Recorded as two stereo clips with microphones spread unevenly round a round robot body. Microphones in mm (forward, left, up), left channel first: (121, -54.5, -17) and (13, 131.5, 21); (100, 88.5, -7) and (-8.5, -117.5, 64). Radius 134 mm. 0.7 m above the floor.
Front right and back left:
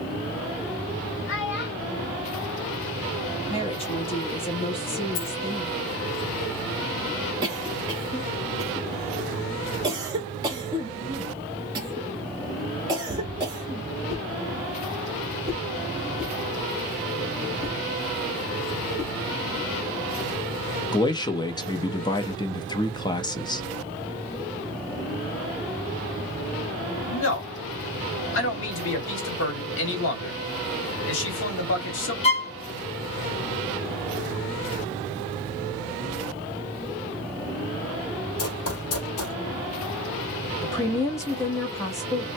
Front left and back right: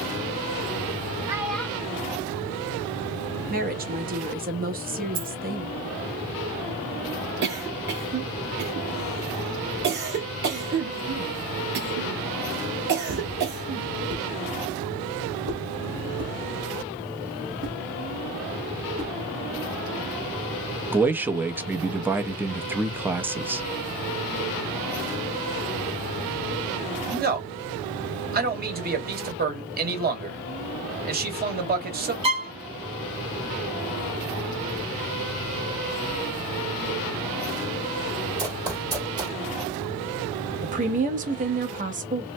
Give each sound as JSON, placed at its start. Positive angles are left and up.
{"t": 1.3, "sound": "a child speaking", "azimuth_deg": -40, "distance_m": 0.7}
{"t": 3.5, "sound": "a woman speaking", "azimuth_deg": -65, "distance_m": 1.0}
{"t": 5.2, "sound": "a dropped coin", "azimuth_deg": -80, "distance_m": 0.6}
{"t": 7.4, "sound": "a cough", "azimuth_deg": -160, "distance_m": 0.7}
{"t": 14.1, "sound": "a whoosh", "azimuth_deg": -100, "distance_m": 1.1}
{"t": 20.9, "sound": "a man speaking", "azimuth_deg": -20, "distance_m": 0.6}
{"t": 27.1, "sound": "a man speaking", "azimuth_deg": -60, "distance_m": 1.2}
{"t": 32.2, "sound": "a violin", "azimuth_deg": -45, "distance_m": 0.9}
{"t": 38.4, "sound": "running footsteps", "azimuth_deg": -60, "distance_m": 1.2}
{"t": 40.6, "sound": "a woman speaking", "azimuth_deg": -65, "distance_m": 0.8}